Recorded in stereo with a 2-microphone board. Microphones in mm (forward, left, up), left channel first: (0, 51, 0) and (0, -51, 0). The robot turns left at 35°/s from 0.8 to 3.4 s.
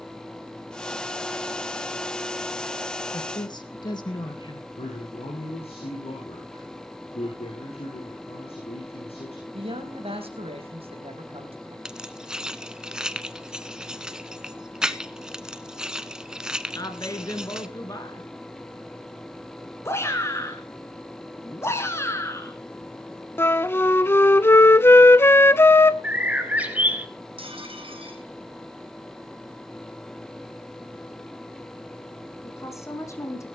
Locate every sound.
3.1 s a woman speaking: 50° left (ahead or behind), 3 m; by 4.7 s 45° left (ahead or behind), 3 m
4.8 s a man speaking: 70° left (ahead or behind), 8 m
9.5 s a man speaking: 70° right (ahead or behind), 5 m
11.8 s keys jangling: 10° right (ahead or behind), 0.8 m
16.8 s a woman speaking: 35° left (ahead or behind), 2.5 m
19.9 s a shout: 25° left (ahead or behind), 1.8 m
23.4 s a flute: 25° left (ahead or behind), 0.5 m
26.0 s a bird: 15° right (ahead or behind), 2.5 m
27.4 s dishes clattering: 65° right (ahead or behind), 4 m
32.4 s a woman speaking: 30° left (ahead or behind), 5.5 m